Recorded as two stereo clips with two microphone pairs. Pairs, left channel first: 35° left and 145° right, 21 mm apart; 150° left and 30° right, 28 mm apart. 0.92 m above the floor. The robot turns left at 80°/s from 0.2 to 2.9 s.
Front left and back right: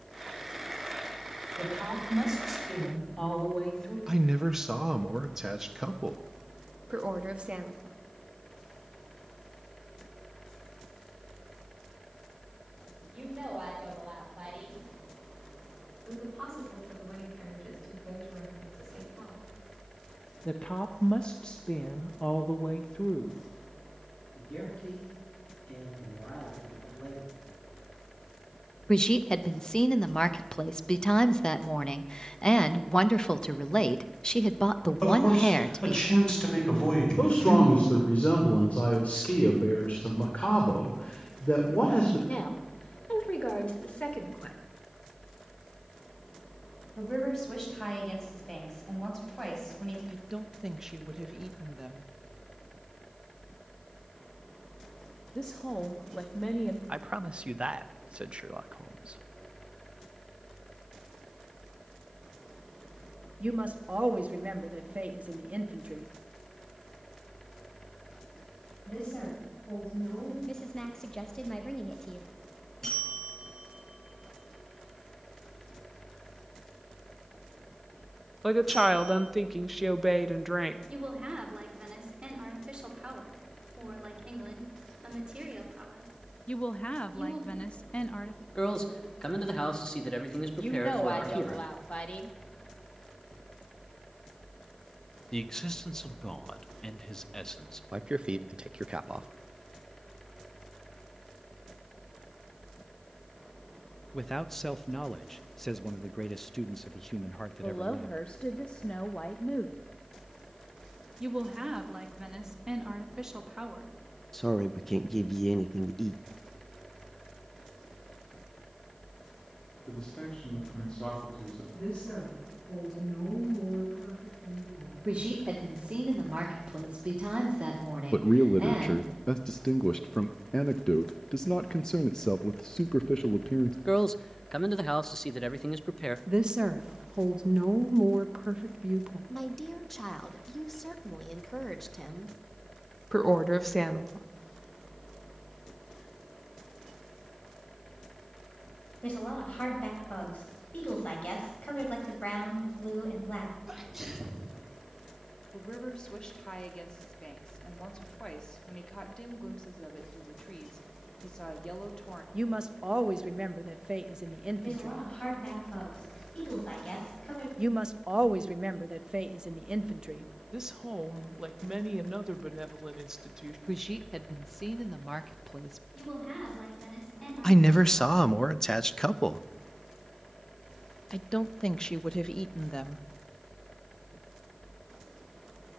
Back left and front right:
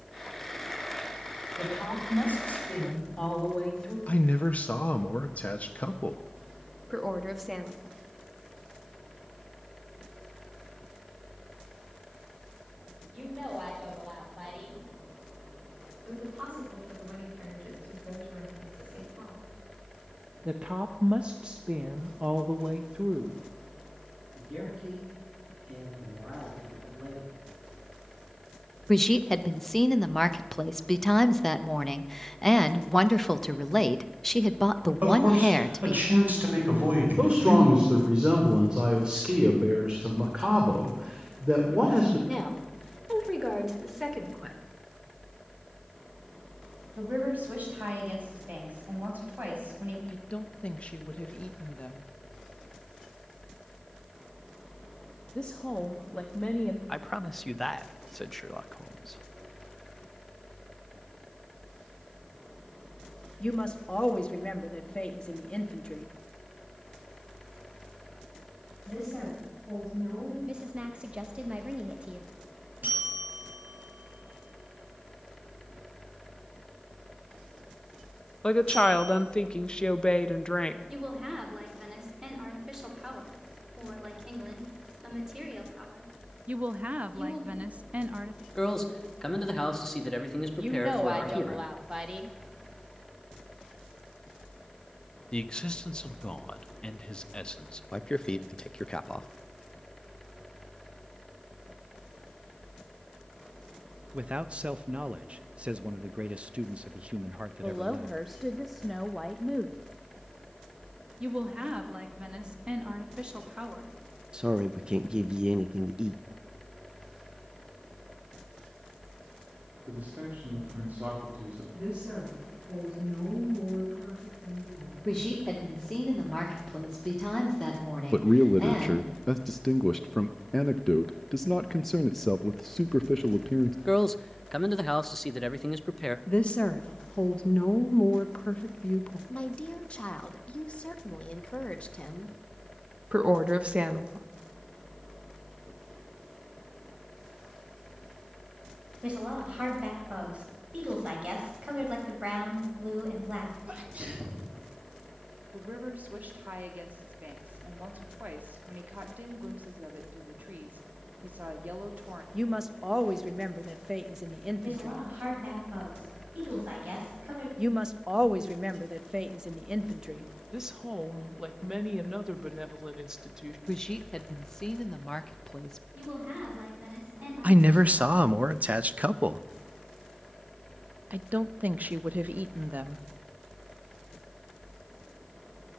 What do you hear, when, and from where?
1.6 s a woman speaking: 170° right, 4.5 m; by 4.0 s 85° left, 4.5 m
4.1 s a man speaking: 130° left, 0.8 m
6.9 s a woman speaking: 115° right, 1.3 m
13.1 s a woman speaking: 85° right, 4.5 m
16.1 s a woman speaking: 45° right, 9.5 m
20.4 s a woman speaking: 15° left, 0.9 m
24.4 s a man speaking: 35° left, 9 m
28.9 s a woman speaking: 75° left, 0.8 m
35.0 s a man speaking: 25° right, 4.5 m
37.2 s a man speaking: 35° left, 2.5 m
42.3 s a woman speaking: 55° left, 2.5 m
47.0 s a woman speaking: 45° right, 4.5 m
50.1 s a woman speaking: 140° left, 1.1 m
55.4 s a woman speaking: 85° left, 1.1 m
56.9 s a man speaking: 130° right, 0.6 m
63.4 s a woman speaking: 155° right, 1.3 m
68.8 s a woman speaking: 55° left, 6 m
70.5 s a woman speaking: 10° right, 0.9 m
72.8 s a bell: 35° right, 8 m
78.4 s a woman speaking: 120° left, 0.9 m
80.9 s a woman speaking: 95° right, 3 m
86.5 s a woman speaking: 5° left, 0.8 m
88.5 s a man speaking: 75° left, 2.0 m
90.6 s a woman speaking: 40° left, 1.8 m
95.3 s a man speaking: 95° left, 0.8 m
97.9 s a man speaking: 170° right, 0.5 m
104.1 s a man speaking: 30° right, 0.6 m
107.6 s a woman speaking: 60° left, 0.8 m
111.2 s a woman speaking: 80° right, 1.6 m
114.3 s a man speaking: 20° right, 0.5 m
119.9 s a man speaking: 20° right, 2.5 m
121.7 s a woman speaking: 30° left, 9 m
125.0 s a woman speaking: 110° right, 2.0 m
128.1 s a man speaking: 75° left, 0.5 m
133.8 s a man speaking: 80° left, 0.5 m
136.3 s a woman speaking: 170° left, 1.0 m
139.3 s a woman speaking: 110° left, 1.1 m
143.1 s a woman speaking: 40° right, 0.9 m
149.0 s a woman speaking: 20° left, 4.5 m
153.7 s a sneeze: 65° right, 2.5 m
155.5 s a woman speaking: 20° right, 2.0 m
162.3 s a woman speaking: 100° right, 0.8 m
164.6 s a woman speaking: 15° right, 5 m
167.6 s a woman speaking: 90° right, 0.7 m
170.5 s a woman speaking: 90° right, 1.0 m
173.7 s a woman speaking: 110° left, 0.6 m
175.9 s a woman speaking: 50° right, 8 m
177.4 s a man speaking: 25° right, 0.5 m
181.1 s a woman speaking: 20° right, 0.6 m